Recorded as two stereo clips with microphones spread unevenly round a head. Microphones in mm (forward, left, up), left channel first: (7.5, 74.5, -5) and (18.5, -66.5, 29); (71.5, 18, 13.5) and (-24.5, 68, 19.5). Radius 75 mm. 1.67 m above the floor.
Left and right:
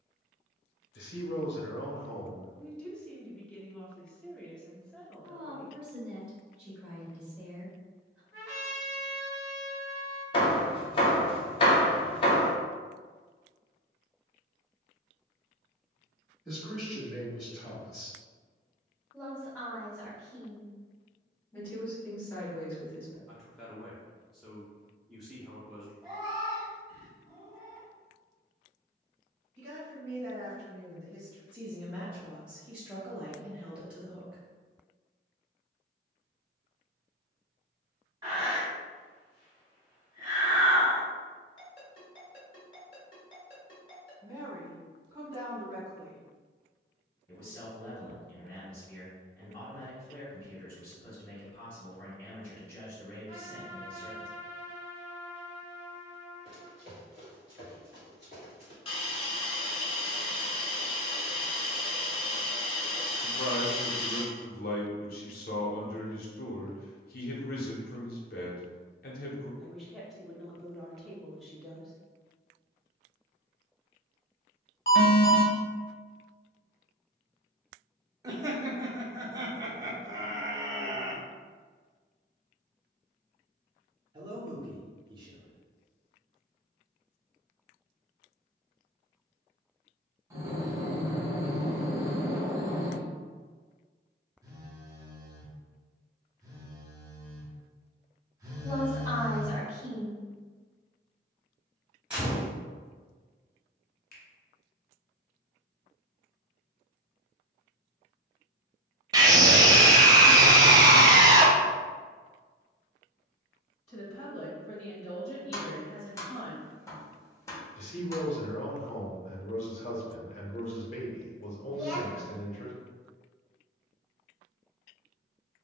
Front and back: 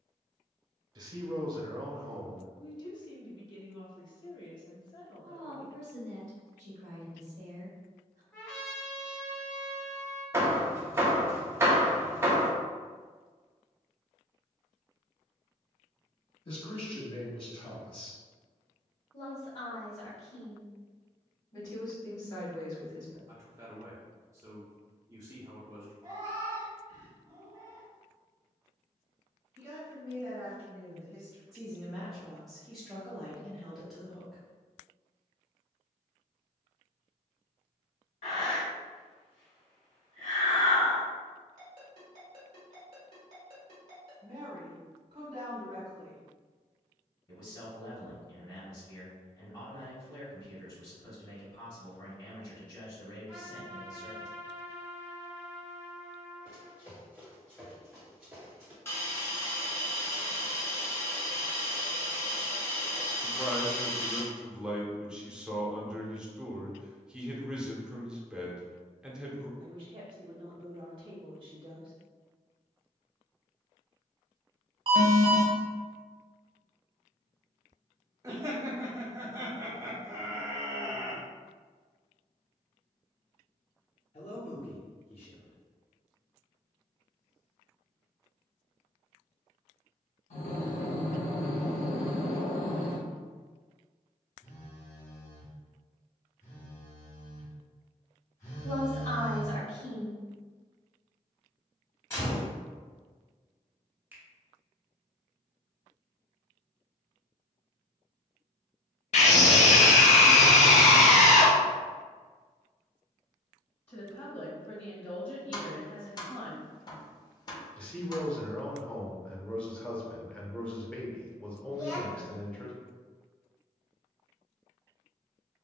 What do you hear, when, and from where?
0.9 s a man speaking: 105° left, 0.9 m
2.6 s a woman speaking: straight ahead, 0.7 m
5.2 s a woman speaking: 165° right, 1.0 m
8.3 s a trumpet: 25° left, 1.8 m
10.3 s hammering: 135° left, 0.5 m
16.4 s a man speaking: 5° left, 1.2 m
19.1 s a woman speaking: straight ahead, 0.8 m
21.5 s a woman speaking: 20° left, 1.5 m
23.3 s a man speaking: 160° right, 0.5 m
26.0 s a cat meowing: 160° right, 1.7 m
29.6 s a woman speaking: 140° right, 1.1 m
31.5 s a woman speaking: 125° right, 0.5 m
38.2 s breathing: 30° right, 1.9 m
41.6 s a ringtone: 155° left, 1.5 m
44.2 s a woman speaking: 155° right, 1.3 m
47.3 s a man speaking: 25° left, 1.6 m
53.3 s a trumpet: 120° right, 1.2 m
56.5 s running footsteps: 50° right, 1.7 m; by 58.8 s 145° right, 1.9 m
58.9 s a hiss: 40° left, 0.7 m
63.2 s a man speaking: 70° left, 0.8 m
69.6 s a woman speaking: 165° right, 0.6 m
74.9 s an alarm: 125° left, 1.0 m
78.2 s laughter: 140° right, 0.6 m
84.1 s a man speaking: 55° right, 0.9 m
90.3 s breathing: 25° right, 0.9 m
94.4 s a phone buzzing: 80° right, 0.7 m
98.6 s a woman speaking: 10° right, 1.4 m
102.1 s a gunshot: 55° right, 1.6 m
104.1 s a finger snap: 85° left, 0.6 m
109.1 s a scream: 25° right, 0.8 m
113.9 s a woman speaking: 30° left, 1.3 m
115.5 s tapping: 25° left, 0.6 m
117.8 s a man speaking: 50° left, 0.9 m
121.7 s a child speaking: 25° right, 0.6 m